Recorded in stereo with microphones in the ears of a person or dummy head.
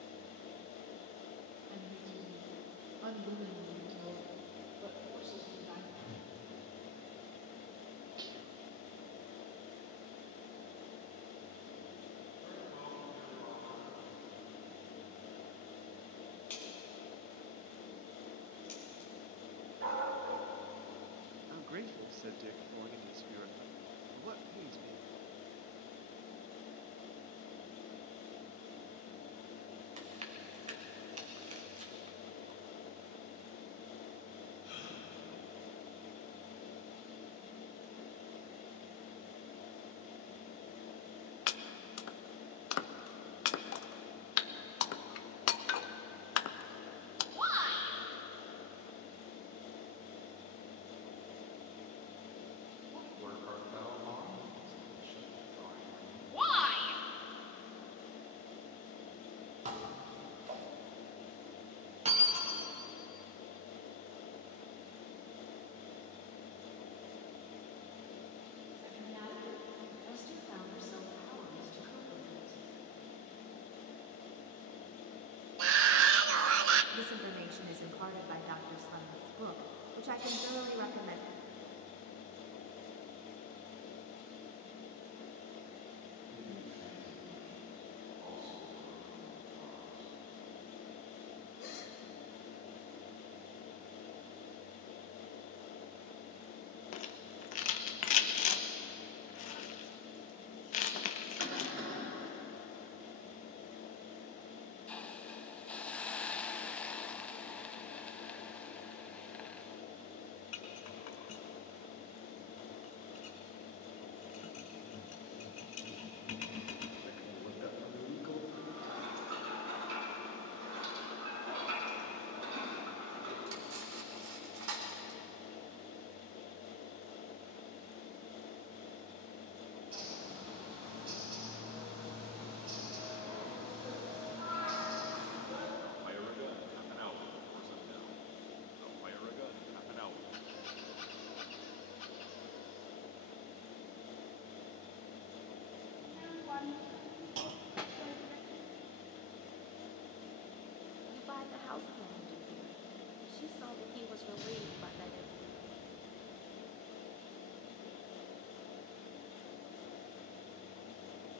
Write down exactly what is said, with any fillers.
I'm grateful, said Dick, going into the spirit hut. For what pains me? Second matter, Esther found herself powerless to cope with it. This information is imparted by Doctor Slumlight's book, which I can thoroughly recommend. Hidden transilutions, also occur among frogs. Fire a gun in half an hour before sundown. I'll fire a gun in half an hour. Round one. You buy the house manager here. She saw that he was relieved by that interview.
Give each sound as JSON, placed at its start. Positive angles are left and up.
{"t": 1.7, "sound": "a woman speaking", "side_deg": -55, "distance_m": 2.5}
{"t": 5.9, "sound": "a whoosh", "side_deg": 75, "distance_m": 1.8}
{"t": 8.2, "sound": "whispering", "side_deg": -25, "distance_m": 0.7}
{"t": 12.4, "sound": "a man speaking", "side_deg": 45, "distance_m": 6.0}
{"t": 16.5, "sound": "a crack", "side_deg": 10, "distance_m": 4.0}
{"t": 19.8, "sound": "a dog barking", "side_deg": -55, "distance_m": 1.9}
{"t": 21.5, "sound": "a man speaking", "side_deg": -50, "distance_m": 0.7}
{"t": 30.0, "sound": "chewing", "side_deg": -40, "distance_m": 1.7}
{"t": 34.6, "sound": "a gasp", "side_deg": 65, "distance_m": 7.5}
{"t": 41.5, "sound": "chopping", "side_deg": 75, "distance_m": 1.0}
{"t": 47.4, "sound": "a shout", "side_deg": -15, "distance_m": 3.0}
{"t": 52.9, "sound": "a man speaking", "side_deg": -10, "distance_m": 5.5}
{"t": 56.3, "sound": "a shout", "side_deg": 0, "distance_m": 2.5}
{"t": 59.6, "sound": "dishes clattering", "side_deg": -40, "distance_m": 2.0}
{"t": 62.0, "sound": "breaking glass", "side_deg": -30, "distance_m": 1.9}
{"t": 68.8, "sound": "a woman speaking", "side_deg": -20, "distance_m": 3.5}
{"t": 70.0, "sound": "a woman speaking", "side_deg": 15, "distance_m": 4.0}
{"t": 75.6, "sound": "a shout", "side_deg": -75, "distance_m": 0.6}
{"t": 76.9, "sound": "a woman speaking", "side_deg": -60, "distance_m": 1.2}
{"t": 80.2, "sound": "cutlery clinking", "side_deg": -30, "distance_m": 9.0}
{"t": 86.3, "sound": "a man speaking", "side_deg": -25, "distance_m": 8.5}
{"t": 91.6, "sound": "a gasp", "side_deg": 60, "distance_m": 2.5}
{"t": 96.9, "sound": "a rattle", "side_deg": 45, "distance_m": 0.9}
{"t": 101.4, "sound": "a cough", "side_deg": -65, "distance_m": 4.0}
{"t": 104.9, "sound": "a hiss", "side_deg": 10, "distance_m": 0.6}
{"t": 110.5, "sound": "a rattle", "side_deg": 40, "distance_m": 3.0}
{"t": 117.0, "sound": "a man speaking", "side_deg": 65, "distance_m": 5.0}
{"t": 118.5, "sound": "dishes clattering", "side_deg": -60, "distance_m": 9.5}
{"t": 123.5, "sound": "cutlery clinking", "side_deg": -75, "distance_m": 3.0}
{"t": 129.9, "sound": "a bird", "side_deg": -30, "distance_m": 7.0}
{"t": 135.8, "sound": "a man speaking", "side_deg": -65, "distance_m": 2.5}
{"t": 138.8, "sound": "a man speaking", "side_deg": 65, "distance_m": 1.3}
{"t": 140.3, "sound": "a squeak", "side_deg": 40, "distance_m": 1.2}
{"t": 146.0, "sound": "a child speaking", "side_deg": -5, "distance_m": 1.6}
{"t": 147.4, "sound": "a clunk", "side_deg": -70, "distance_m": 0.7}
{"t": 151.1, "sound": "a woman speaking", "side_deg": 5, "distance_m": 1.9}
{"t": 154.4, "sound": "an explosion", "side_deg": 35, "distance_m": 9.5}